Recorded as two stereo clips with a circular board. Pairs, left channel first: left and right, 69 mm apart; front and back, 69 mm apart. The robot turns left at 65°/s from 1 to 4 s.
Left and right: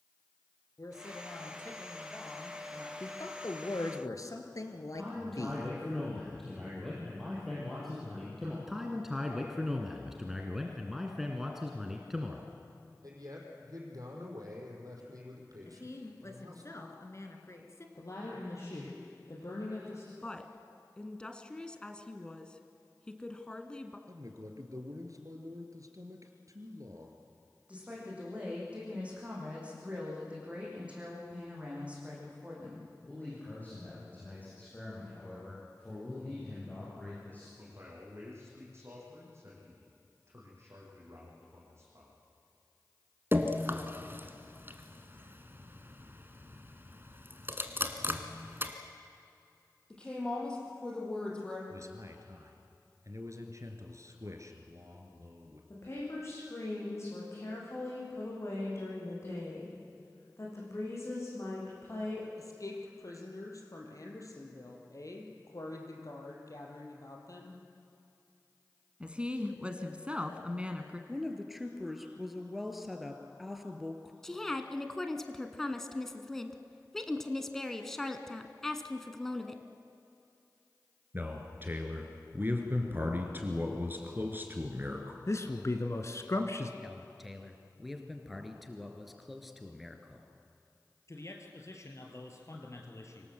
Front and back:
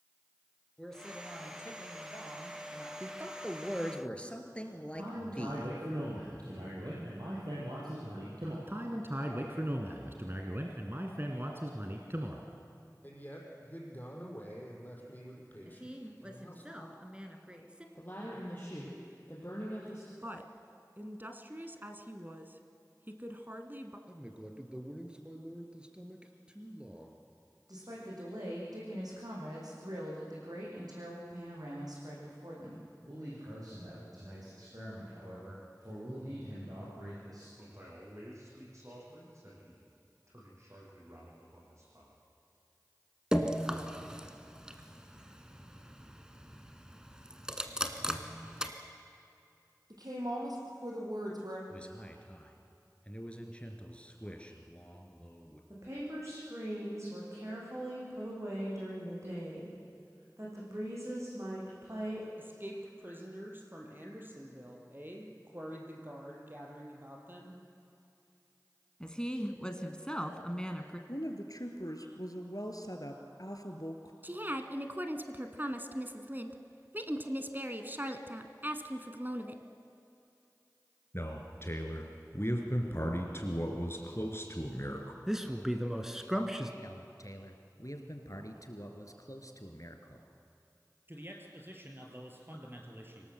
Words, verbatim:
We're sitting on a ticking bomb. He thought the words were something like Time and tide wait these. for no man, Mister Maggerly, and my friend wants his money tomorrow. Time and tide wait for no man, Mister Maggerly, and my friend wants his money tomorrow. And yet he'd gone away and left me with the patient. He was himself a man of great sympathy. The ladder in the chute, the burning of the... But, industrious as he was, he could hardly... Bu- I've neglected the warnings, my lord, the stomach too long. Despite the delay, Dick and his comrades thrilled at the great and terrible panorama spread before them. We'll leave Carson out of tonight's experiment, however, for we'll need him to operate this... Must I always speak softly? Said he, turning sharply round upon his pal. It came almost before the words were... It was high time, and there was a gentle swish of long, low... The paper screens were carefully put away during the day, that the breezes might play. Escaped prisoners from Andersonville, eh? Queried the guard, gathering about them. As he was himself a man of great... One of the troopers was a well-set-up, affable... She had, in accordance with her promise to Missus Lind, written to Miss Barry of Charlottetown, asking for the loan of it. Now, Taylor, we have been party to what was close to a miracle. This will be the most scrumptious... No, Taylor, we have been party to what was close to a miracle. To the exposition of those fundamental issues.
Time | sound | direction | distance
0.8 | a man speaking | 80° left | 3 m
3.0 | a man speaking | 135° left | 2 m
5.0 | a man speaking | 175° left | 5 m
8.7 | a man speaking | 170° right | 1.6 m
13.0 | a man speaking | 65° right | 5.5 m
15.6 | a woman speaking | 110° left | 2.5 m
17.9 | a woman speaking | 60° left | 4 m
20.2 | a woman speaking | 155° left | 1.5 m
24.1 | a man speaking | 105° right | 2.5 m
27.7 | a woman speaking | 165° right | 8 m
33.0 | a man speaking | 155° left | 7.5 m
37.6 | a man speaking | 140° right | 9 m
43.3 | dripping | 110° right | 1.4 m
49.9 | a woman speaking | 165° left | 5.5 m
51.7 | a man speaking | 70° right | 2.5 m
55.7 | a woman speaking | 135° left | 10 m
62.4 | a woman speaking | 120° left | 4 m
69.0 | a woman speaking | 55° right | 1.3 m
71.1 | a woman speaking | 5° right | 2 m
74.2 | a woman speaking | 170° left | 1.2 m
81.1 | a man speaking | 40° right | 2.5 m
85.3 | a man speaking | 100° left | 1.8 m
86.8 | a man speaking | 5° right | 2 m
91.1 | a man speaking | 125° left | 3 m